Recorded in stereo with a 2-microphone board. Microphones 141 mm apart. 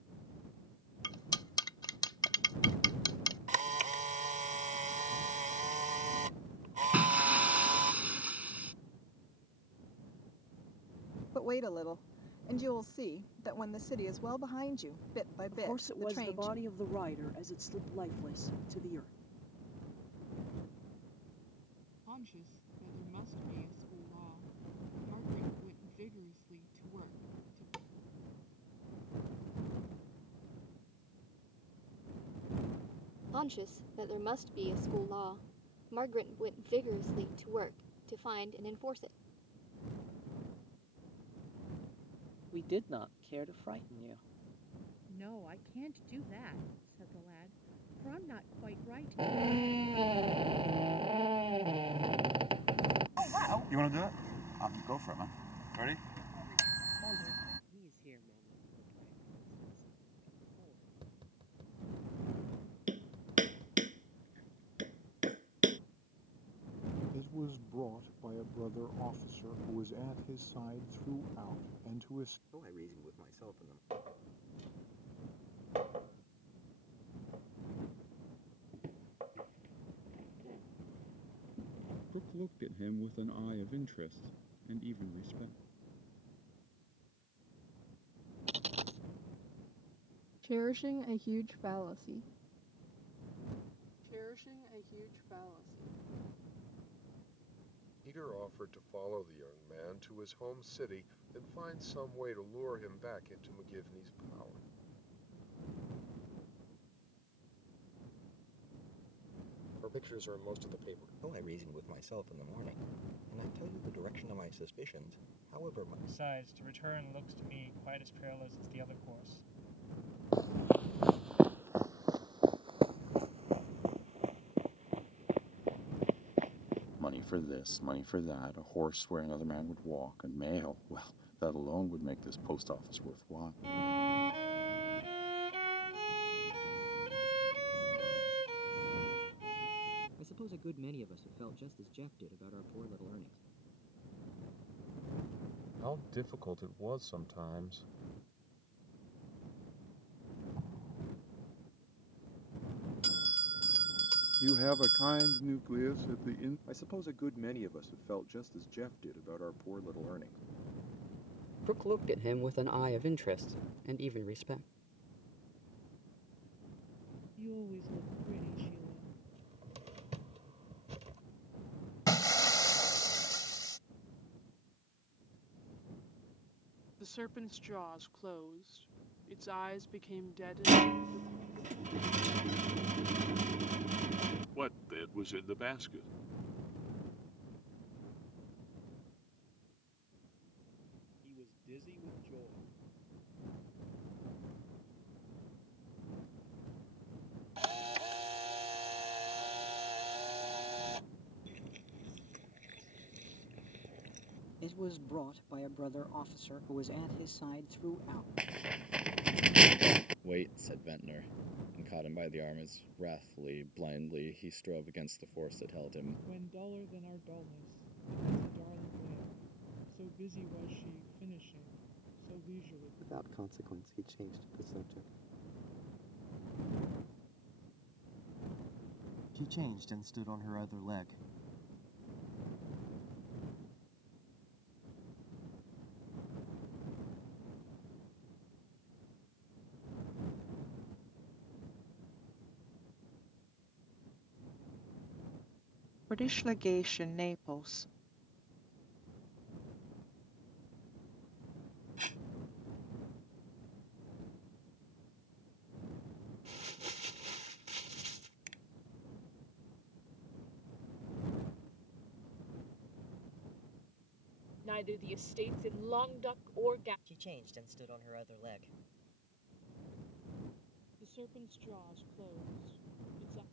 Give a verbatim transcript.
But wait a little, and you will see that when the city is well behind you, bit by bit, of course it the was train the body of the rider as it slipped lifeless to the earth. Conscious that there must be a school law, Margaret went vigorously to work to Conscious that there must be a school law, Margaret went vigorously to work to find and enforce it. We did not care to frighten you. No, I can't do that, said the lad, for I'm not quite right. Oh, wow. You want to do it? Um, go for it, man. Ready? He's here, man. It was brought by a brother officer who was at his side throughout, and who is... So I reasoned with myself and them. Brooke looked at him with an eye of interest and even respect. Cherishing a huge fallacy. Cherishing a huge fallacy. Peter offered to follow the young man to his home city and find some way to lure him back into McGivney's power. Her pictures are in most of the paper. Oh, I reasoned with myself in the morning, and I tell you the direction of my suspicions, however much... Besides, to return looks to me quite as perilous as the other course. Money for this, money for that, a horse where another man would walk, and mail. Well, that alone would make this post office worthwhile. I suppose a good many of us have felt just as Jeff did about our poor little earnings. How difficult it was sometimes. You have a kind nucleus at the in... I suppose a good many of us have felt just as Jeff did about our poor little earnings. Brooke looked at him with an eye of interest and even respect. You always look pretty, Sheila. The serpent's jaws closed. Its eyes became deadened. What, then, was in the basket? He was dizzy with joy. It was brought by a brother officer who was at his side throughout. Wait, said Ventnor, and caught him by the arm as wrathfully, blindly, he strove against the force that held him. When duller than our dullness, the darling whale, so busy was she, finishing, so leisurely. Without consequence, he changed the subject. He changed and stood on her other leg. British Legation, Naples. Neither the estates in Longduck or Gap. She changed and stood on her other leg. The serpent's jaws closed. Its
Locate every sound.
1.0 s cutlery clinking: 30° left (ahead or behind)
3.5 s a camera shutter: 65° right (ahead or behind)
6.9 s breaking glass: 10° right (ahead or behind)
11.3 s a woman speaking: 25° left (ahead or behind)
15.5 s a woman speaking: 20° left (ahead or behind)
22.1 s a woman speaking: 70° right (ahead or behind)
27.7 s tapping: 5° right (ahead or behind)
33.3 s a woman speaking: 45° right (ahead or behind)
42.5 s a man speaking: 45° right (ahead or behind)
45.1 s a woman speaking: 10° right (ahead or behind)
49.2 s a squeak: 40° right (ahead or behind)
53.2 s a bicycle bell: 20° right (ahead or behind)
57.7 s a woman speaking: 65° right (ahead or behind)
61.0 s tapping: 40° right (ahead or behind)
62.9 s hammering: 70° right (ahead or behind)
67.1 s a man speaking: 20° right (ahead or behind)
72.5 s a man speaking: 20° right (ahead or behind)
73.9 s a clink: 65° right (ahead or behind)
78.7 s footsteps: 85° right; by 82.0 s 55° right (ahead or behind)
82.1 s a man speaking: 65° right (ahead or behind)
88.5 s a dropped coin: 55° right (ahead or behind)
90.4 s a woman speaking: 30° right (ahead or behind)
94.0 s a woman speaking: 30° right (ahead or behind)
98.0 s a man speaking: centre (ahead or behind)
109.8 s a man speaking: 45° right (ahead or behind)
111.2 s a man speaking: 70° right (ahead or behind)
116.1 s a man speaking: 75° right (ahead or behind)
120.3 s footsteps: 30° left (ahead or behind); by 126.9 s 65° right (ahead or behind)
127.0 s a man speaking: 35° left (ahead or behind)
133.6 s a violin: 50° right (ahead or behind)
140.2 s a man speaking: 50° right (ahead or behind)
145.8 s a man speaking: 35° right (ahead or behind)
150.6 s an explosion: 30° right (ahead or behind)
153.0 s a bell: 50° right (ahead or behind)
154.4 s a man speaking: 20° right (ahead or behind)
156.7 s a man speaking: 25° left (ahead or behind)
161.7 s a man speaking: 65° right (ahead or behind)
167.4 s a woman speaking: 75° right (ahead or behind)
169.2 s a cupboard door: 50° right (ahead or behind)
172.1 s breaking glass: 25° left (ahead or behind)
177.0 s a woman speaking: centre (ahead or behind)
180.6 s a rattle: 65° right (ahead or behind)
184.6 s a man speaking: 5° right (ahead or behind)
191.2 s a man speaking: 75° right (ahead or behind)
197.6 s a camera shutter: 45° right (ahead or behind)
201.5 s chewing: 70° right (ahead or behind)
204.6 s a man speaking: 40° left (ahead or behind)
208.4 s tearing paper: 5° right (ahead or behind)
210.2 s a man speaking: 85° right
216.3 s a woman speaking: 85° right
223.0 s a man speaking: 40° right (ahead or behind)
229.3 s a man speaking: 30° right (ahead or behind)
246.1 s a woman speaking: 5° left (ahead or behind)
252.0 s tape being pulled: 75° right (ahead or behind)
256.4 s crumpling: 55° right (ahead or behind)
258.5 s a finger snap: 80° right
264.6 s a woman speaking: 70° right (ahead or behind)
267.1 s a man speaking: 75° right (ahead or behind)
271.0 s a woman speaking: 45° right (ahead or behind)